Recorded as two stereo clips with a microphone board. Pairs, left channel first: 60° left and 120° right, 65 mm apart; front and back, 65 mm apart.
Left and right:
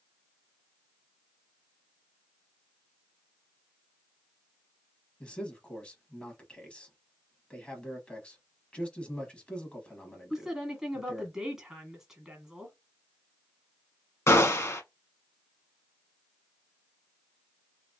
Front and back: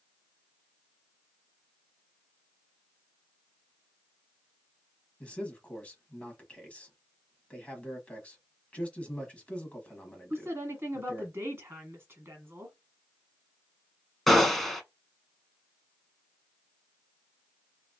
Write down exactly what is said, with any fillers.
This is, of course, not the case. They have their effects just as much as physical phenomena do. Who said anything about the daytime, Mister Denzel?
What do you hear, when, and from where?
5.2 s a man speaking: 20° left, 1.0 m
10.3 s a woman speaking: 160° left, 1.4 m
14.3 s a gunshot: 85° left, 0.7 m